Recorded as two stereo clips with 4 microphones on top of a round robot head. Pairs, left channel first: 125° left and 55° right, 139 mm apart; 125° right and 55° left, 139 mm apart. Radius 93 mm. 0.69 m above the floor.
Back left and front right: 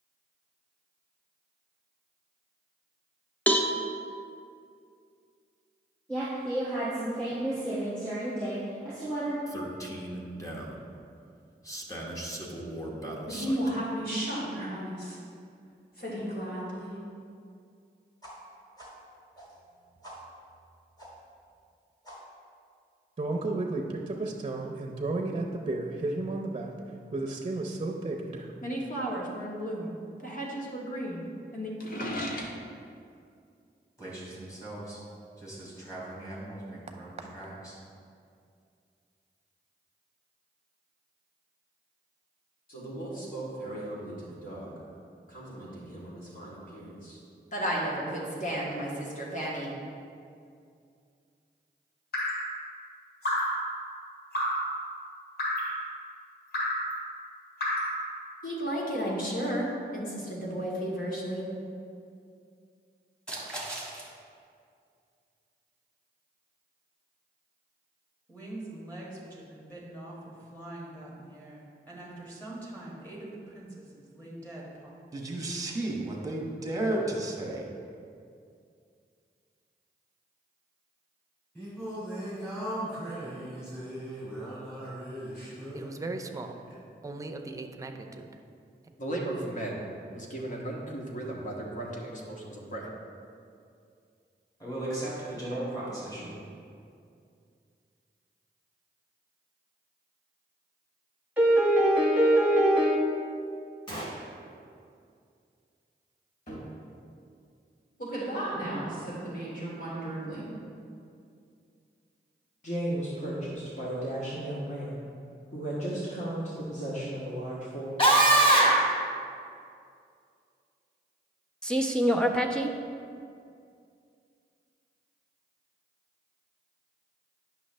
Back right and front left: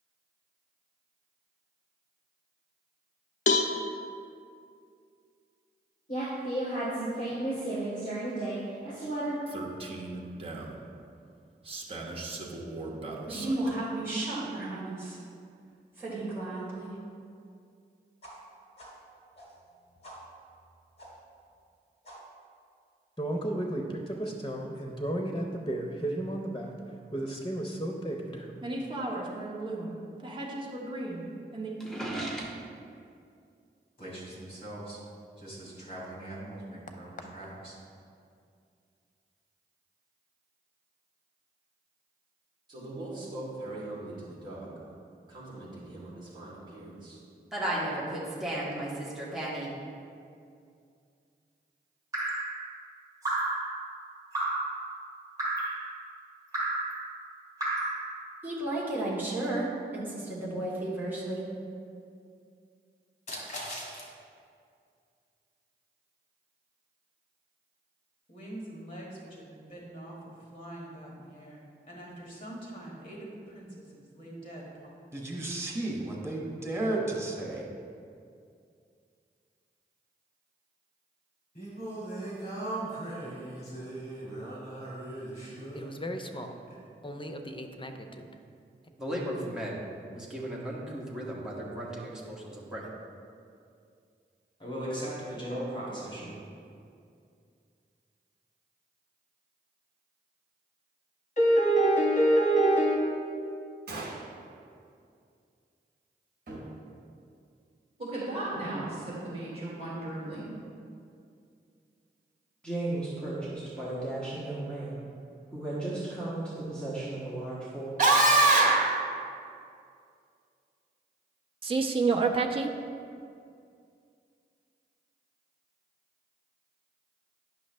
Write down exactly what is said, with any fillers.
Yeah, Theo had some faint misgivings during the day as to whether So Uncle Wiggily picked up a stone and throwing it at the bear hit him on the back, where the skin was so thick it hurt. Many flowers were in bloom, the hedges were green, and the Did you see what they dared to say? People think I'm crazy, but I'm not really It was sure. very small, only of the eighth magnitude. The labor of men was given an uncouth rhythm by their grunting explosions of breath. I will accept the general proposition. Jane was purchased by a dashing young man who had just come into the possession of a large fortune. Si, Signor Petty?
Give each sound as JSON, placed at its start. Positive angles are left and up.
{"t": 3.5, "sound": "a cowbell", "azimuth_deg": -155, "distance_m": 0.5}
{"t": 6.1, "sound": "a woman speaking", "azimuth_deg": -160, "distance_m": 3.0}
{"t": 9.5, "sound": "a man speaking", "azimuth_deg": 70, "distance_m": 1.3}
{"t": 13.3, "sound": "a woman speaking", "azimuth_deg": 130, "distance_m": 2.5}
{"t": 18.2, "sound": "a whoosh", "azimuth_deg": -170, "distance_m": 1.3}
{"t": 23.2, "sound": "a man speaking", "azimuth_deg": -80, "distance_m": 0.7}
{"t": 28.6, "sound": "a woman speaking", "azimuth_deg": 110, "distance_m": 1.4}
{"t": 31.8, "sound": "a drawer", "azimuth_deg": 150, "distance_m": 0.8}
{"t": 34.0, "sound": "a man speaking", "azimuth_deg": -170, "distance_m": 2.5}
{"t": 36.9, "sound": "a crack", "azimuth_deg": -100, "distance_m": 0.6}
{"t": 42.7, "sound": "a man speaking", "azimuth_deg": 115, "distance_m": 2.5}
{"t": 47.5, "sound": "a woman speaking", "azimuth_deg": 145, "distance_m": 1.6}
{"t": 52.1, "sound": "dripping", "azimuth_deg": 125, "distance_m": 1.8}
{"t": 58.4, "sound": "a woman speaking", "azimuth_deg": 135, "distance_m": 1.7}
{"t": 63.3, "sound": "a splash", "azimuth_deg": -155, "distance_m": 1.5}
{"t": 68.3, "sound": "a woman speaking", "azimuth_deg": -160, "distance_m": 1.4}
{"t": 75.1, "sound": "a man speaking", "azimuth_deg": -5, "distance_m": 1.3}
{"t": 81.5, "sound": "singing", "azimuth_deg": -165, "distance_m": 2.5}
{"t": 85.8, "sound": "a man speaking", "azimuth_deg": -105, "distance_m": 0.6}
{"t": 89.0, "sound": "a man speaking", "azimuth_deg": 140, "distance_m": 1.3}
{"t": 94.6, "sound": "a man speaking", "azimuth_deg": -175, "distance_m": 2.0}
{"t": 101.4, "sound": "a piano", "azimuth_deg": -135, "distance_m": 1.0}
{"t": 103.9, "sound": "a gunshot", "azimuth_deg": 70, "distance_m": 1.6}
{"t": 106.5, "sound": "a cupboard door", "azimuth_deg": 90, "distance_m": 2.0}
{"t": 108.0, "sound": "a woman speaking", "azimuth_deg": 105, "distance_m": 3.0}
{"t": 112.6, "sound": "a woman speaking", "azimuth_deg": 155, "distance_m": 1.2}
{"t": 118.0, "sound": "a scream", "azimuth_deg": 75, "distance_m": 1.5}
{"t": 121.6, "sound": "a man speaking", "azimuth_deg": 45, "distance_m": 0.6}